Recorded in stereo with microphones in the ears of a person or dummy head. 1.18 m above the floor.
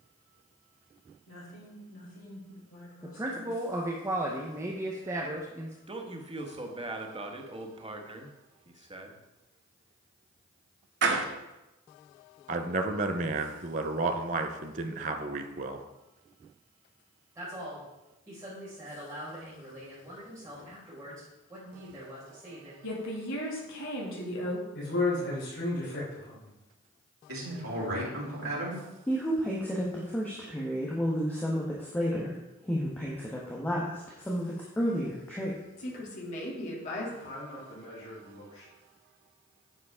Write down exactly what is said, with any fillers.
Nothing, nothing required. The principle of equality may be established in... Don't you feel so bad about it, old partner, he said. I've never met a man who led a rotten life and didn't have a weak will. That's all, he suddenly said aloud angrily, and wondered himself afterwards what need there was to say it. Yet the years came to the oak. His words had a strange effect upon him. Isn't it all right, Uncle Adam? He who paints it at the first period will lose some of its later. He who paints it at the last, some of its earlier traits. Secrecy may be advised. I'm not the measure of emotion.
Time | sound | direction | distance
1.3 | a woman speaking | 70° left (ahead or behind) | 3.5 m
3.0 | a man speaking | 15° right (ahead or behind) | 1.0 m
5.9 | a man speaking | 20° right (ahead or behind) | 1.5 m
11.0 | a door slam | 60° right (ahead or behind) | 1.1 m
12.5 | a man speaking | 45° right (ahead or behind) | 0.8 m
17.4 | a man speaking | 20° right (ahead or behind) | 5.5 m
22.8 | a woman speaking | 70° left (ahead or behind) | 2.5 m
24.8 | a man speaking | 80° left | 3.5 m
27.3 | a man speaking | 75° right (ahead or behind) | 3 m
29.1 | a woman speaking | 10° left (ahead or behind) | 1.2 m
35.8 | a woman speaking | 50° left (ahead or behind) | 2.5 m
37.2 | a man speaking | 50° left (ahead or behind) | 2.5 m